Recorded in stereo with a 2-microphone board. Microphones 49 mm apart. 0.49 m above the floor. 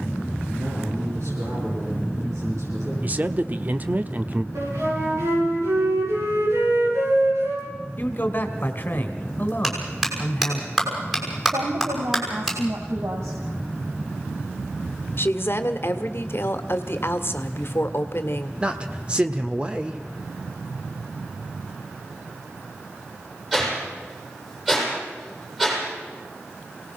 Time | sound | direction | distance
0.5 | a man speaking | 85° right | 8 m
3.0 | a man speaking | 35° right (ahead or behind) | 0.8 m
4.5 | a flute | 85° right | 8 m
8.0 | a man speaking | 40° left (ahead or behind) | 2.5 m
9.6 | a clap | 5° right (ahead or behind) | 6 m
11.5 | a woman speaking | 70° right (ahead or behind) | 3 m
15.2 | a woman speaking | 55° left (ahead or behind) | 1.5 m
18.6 | a man speaking | 25° right (ahead or behind) | 0.9 m
23.5 | a whoosh | 5° right (ahead or behind) | 9.5 m